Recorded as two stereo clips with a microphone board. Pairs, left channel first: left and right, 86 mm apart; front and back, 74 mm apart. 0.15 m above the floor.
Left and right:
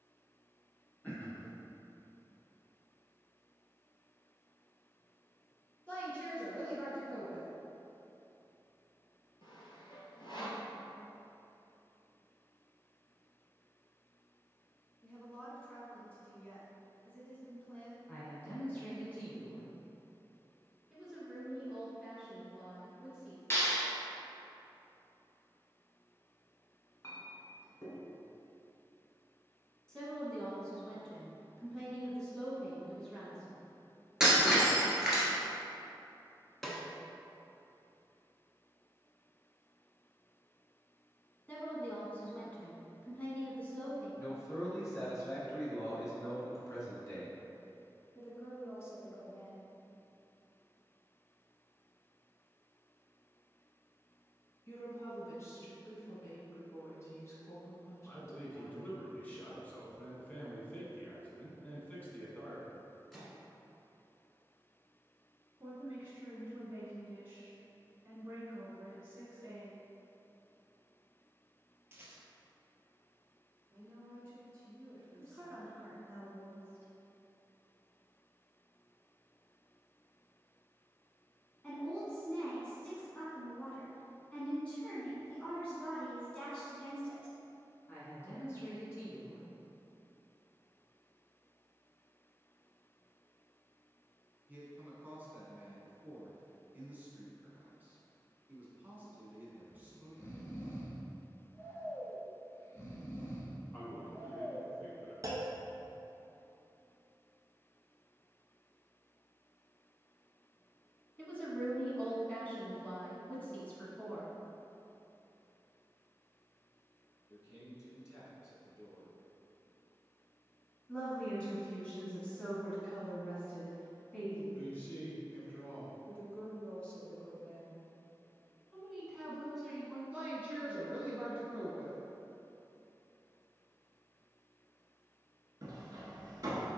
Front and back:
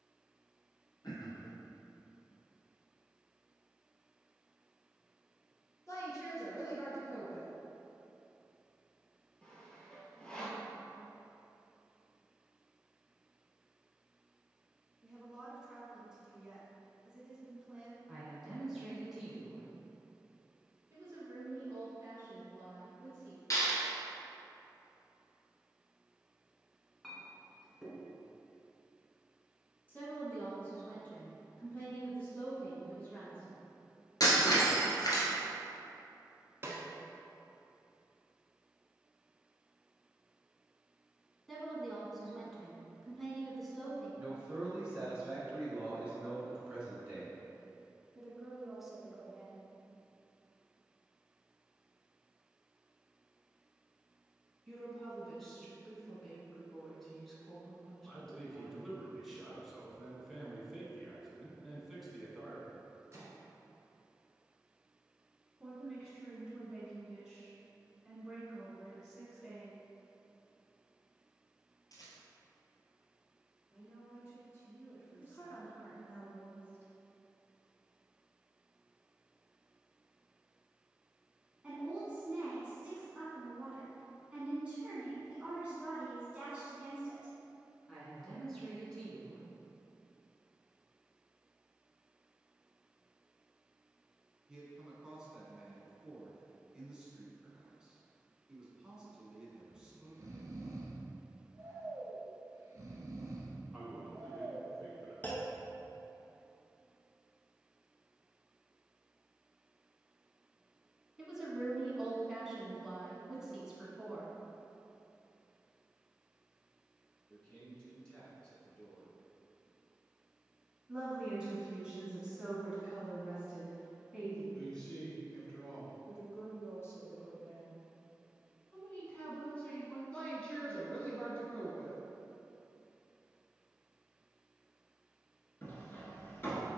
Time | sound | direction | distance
1.0 | throat clearing | 20° left | 0.8 m
5.9 | a woman speaking | 25° left | 2.0 m
9.4 | sawing | 80° left | 0.9 m
15.0 | a woman speaking | 125° left | 1.0 m
18.1 | a man speaking | 105° left | 1.1 m
20.9 | a woman speaking | 170° left | 1.4 m
23.5 | a clap | 35° left | 1.7 m
27.0 | a clink | 85° left | 0.9 m
29.9 | a woman speaking | 15° left | 1.5 m
34.2 | breaking glass | 10° right | 1.3 m
36.6 | a snare drum | 175° left | 0.7 m
41.5 | a woman speaking | 90° left | 1.0 m
44.2 | a man speaking | 115° left | 1.8 m
48.1 | a woman speaking | 95° left | 1.1 m
54.7 | a woman speaking | 85° left | 1.4 m
58.1 | a man speaking | 95° left | 1.0 m
63.1 | a microwave | 175° left | 1.2 m
65.6 | a woman speaking | 110° right | 1.2 m
71.9 | a rattle | 30° right | 0.9 m
73.7 | a woman speaking | 40° right | 1.4 m
75.2 | a woman speaking | 45° right | 1.4 m
81.6 | a woman speaking | 140° left | 1.3 m
87.9 | a man speaking | 80° left | 1.7 m
94.5 | a man speaking | 115° right | 1.0 m
99.7 | snoring | 145° left | 0.7 m
103.7 | a man speaking | 95° left | 1.2 m
105.2 | a clunk | 60° right | 0.8 m
111.2 | a woman speaking | 115° left | 1.0 m
117.3 | a man speaking | 70° left | 1.5 m
120.9 | a woman speaking | 135° left | 1.1 m
124.5 | a man speaking | 65° left | 1.2 m
126.1 | a woman speaking | 25° left | 1.3 m
128.7 | a woman speaking | straight ahead | 1.1 m
130.1 | a woman speaking | 45° right | 1.5 m
135.6 | hammering | 55° right | 1.0 m